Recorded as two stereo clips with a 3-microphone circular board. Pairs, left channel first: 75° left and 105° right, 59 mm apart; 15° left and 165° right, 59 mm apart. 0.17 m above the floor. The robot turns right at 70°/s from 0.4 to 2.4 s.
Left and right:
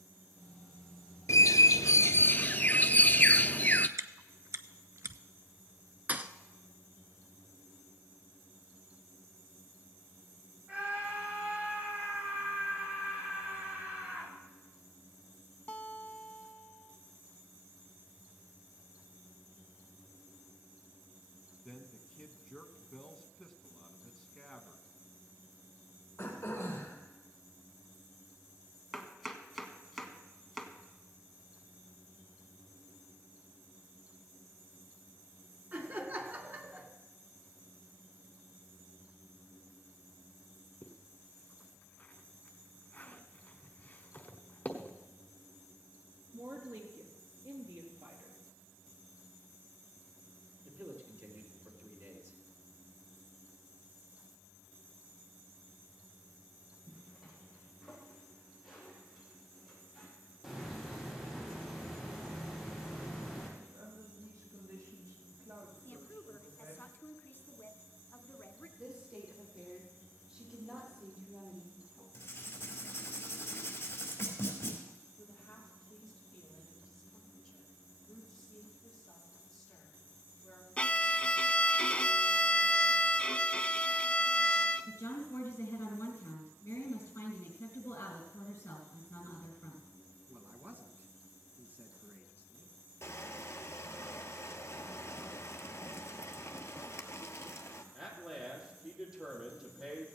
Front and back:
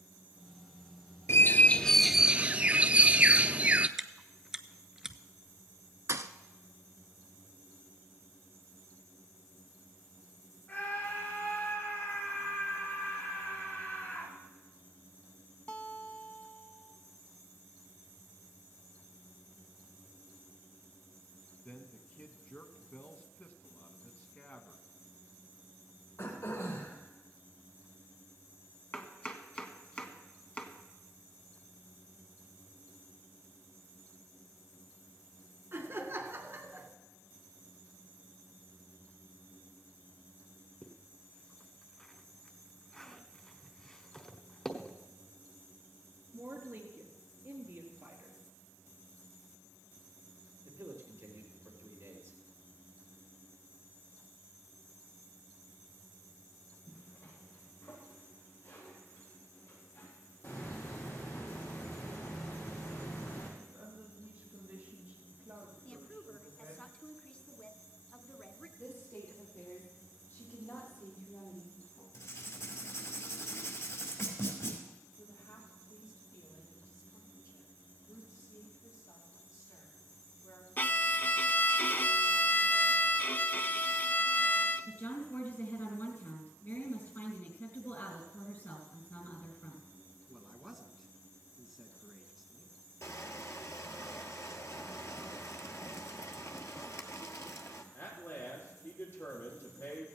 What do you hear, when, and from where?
1.3 s a bird: 50° left, 0.6 m; by 3.9 s 130° left, 0.6 m
4.0 s chewing: 85° right, 0.6 m
6.1 s a thud: 160° right, 0.7 m
10.7 s a scream: 40° right, 7 m
15.7 s a guitar: 50° left, 0.7 m
21.6 s a man speaking: 5° right, 1.3 m
26.2 s throat clearing: 30° left, 4 m
28.9 s chopping: 15° right, 1.5 m
35.7 s laughter: 145° right, 2 m
40.8 s a zipper: 80° left, 1.4 m
46.3 s a woman speaking: 120° right, 3.5 m
50.6 s a man speaking: 135° right, 3.5 m
56.9 s a zipper: 20° right, 8.5 m
60.4 s a hiss: 20° right, 5.5 m
63.6 s a woman speaking: 105° right, 5.5 m
65.8 s a woman speaking: 65° left, 1.3 m
68.8 s a woman speaking: 30° right, 6.5 m
72.1 s writing: 35° left, 5 m
75.2 s a woman speaking: 5° right, 6 m
80.8 s a violin: 20° left, 0.6 m
84.9 s a woman speaking: 55° left, 3 m
90.3 s a man speaking: 75° right, 2 m
93.0 s crushing: 40° left, 1.1 m
97.9 s a man speaking: 25° right, 5.5 m